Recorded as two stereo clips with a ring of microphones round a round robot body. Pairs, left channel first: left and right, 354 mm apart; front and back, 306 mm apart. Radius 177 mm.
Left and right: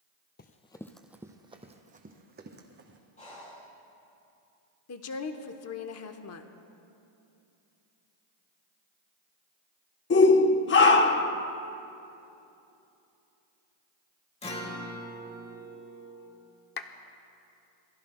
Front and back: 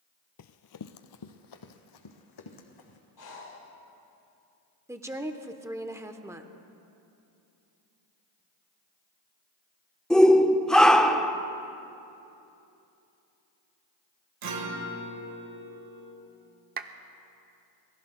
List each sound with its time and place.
0.4 s running footsteps: 30° left, 0.7 m; by 3.0 s 30° right, 2 m
3.2 s breathing: 20° left, 4 m
4.9 s a woman speaking: 105° left, 0.9 m
10.1 s a shout: 85° left, 0.9 m
14.4 s a guitar: 160° left, 1.6 m
16.8 s a clap: 135° left, 0.7 m